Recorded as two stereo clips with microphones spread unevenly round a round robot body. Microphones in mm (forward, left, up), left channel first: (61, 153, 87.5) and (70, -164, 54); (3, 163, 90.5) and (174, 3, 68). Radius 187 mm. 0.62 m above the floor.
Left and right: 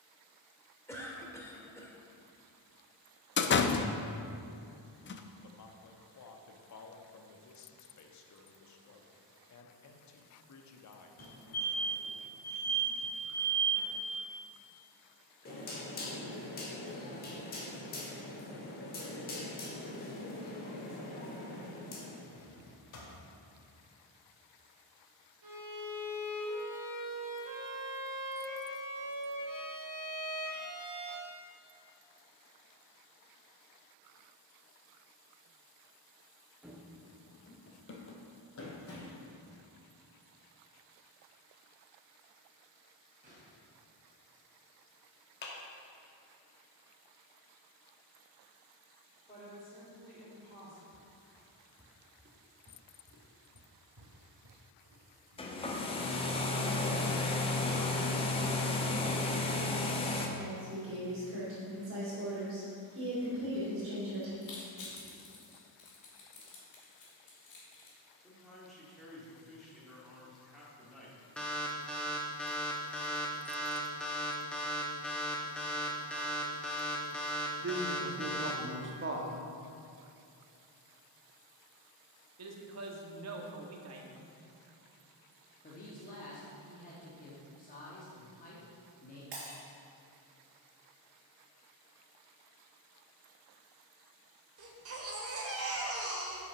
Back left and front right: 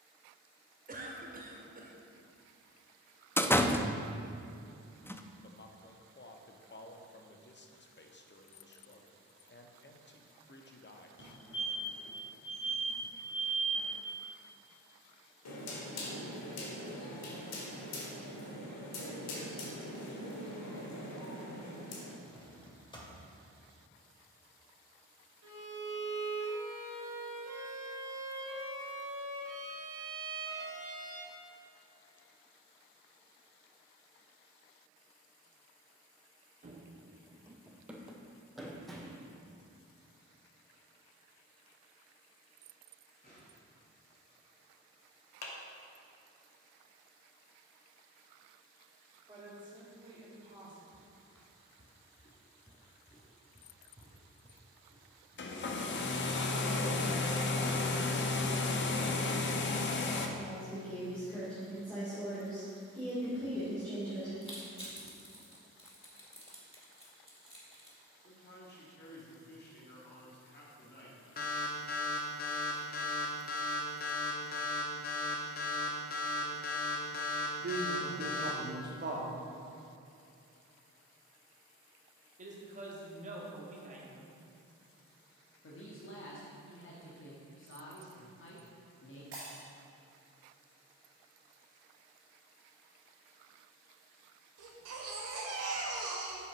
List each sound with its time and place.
0.9 s a cough: 10° left, 1.8 m
3.4 s a door slam: 50° left, 0.7 m
5.4 s a man speaking: 105° left, 1.0 m
11.2 s a fire alarm: 120° left, 2.5 m
15.4 s knocking: 155° left, 1.3 m
22.3 s a drawer: 65° left, 1.8 m
25.4 s a violin: 75° right, 2.5 m
36.6 s running footsteps: straight ahead, 0.6 m; by 39.3 s 50° left, 2.5 m
43.2 s a gunshot: 160° right, 2.5 m
45.4 s a clap: 145° left, 1.2 m
49.3 s a woman speaking: 20° left, 3 m
50.9 s footsteps: 160° left, 1.3 m; by 56.3 s 100° right, 2.5 m
55.4 s a hair dryer: 165° left, 0.7 m
60.4 s a woman speaking: 140° right, 2.5 m
64.4 s crushing: 70° left, 3 m
68.2 s a man speaking: 175° right, 1.8 m
71.4 s an alarm: 175° right, 0.8 m
77.6 s a man speaking: 55° right, 1.4 m
82.4 s a man speaking: 90° right, 1.2 m
85.6 s a man speaking: 155° left, 1.5 m
89.3 s breaking glass: 95° right, 3 m
94.6 s a baby crying: 45° right, 1.5 m